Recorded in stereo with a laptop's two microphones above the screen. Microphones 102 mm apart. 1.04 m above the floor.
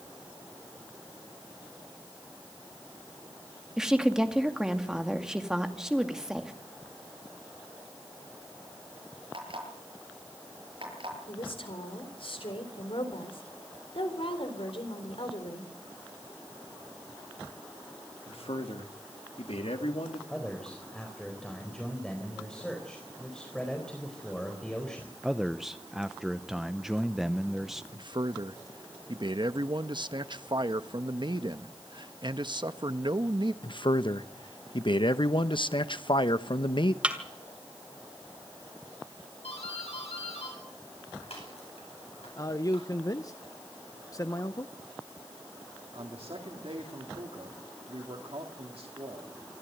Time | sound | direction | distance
3.8 | a woman speaking | 5° right (ahead or behind) | 2 m
9.3 | an alarm clock | 60° right (ahead or behind) | 7.5 m
11.3 | a woman speaking | 65° left (ahead or behind) | 4 m
18.3 | a man speaking | 75° left (ahead or behind) | 2.5 m
20.3 | a man speaking | 5° left (ahead or behind) | 4 m
25.2 | a man speaking | centre (ahead or behind) | 0.5 m
27.9 | a man speaking | 50° right (ahead or behind) | 1.1 m
33.6 | a man speaking | 55° left (ahead or behind) | 0.9 m
37.0 | a thud | 10° right (ahead or behind) | 1.9 m
39.4 | a doorbell | 85° left | 10 m
42.4 | a man speaking | 35° left (ahead or behind) | 0.6 m
45.9 | a man speaking | 70° right (ahead or behind) | 2 m